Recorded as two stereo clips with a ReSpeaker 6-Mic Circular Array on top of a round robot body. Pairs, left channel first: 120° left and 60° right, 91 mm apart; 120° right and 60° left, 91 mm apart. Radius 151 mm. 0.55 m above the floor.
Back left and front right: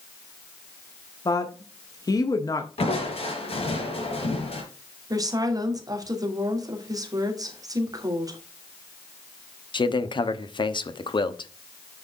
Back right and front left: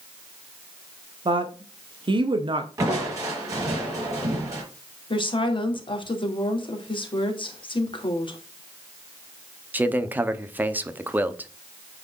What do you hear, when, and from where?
1.2 s a woman speaking: 75° left, 1.4 m
2.8 s crushing: 115° left, 4 m
5.1 s a woman speaking: 105° right, 2.5 m
9.7 s a man speaking: 125° left, 1.3 m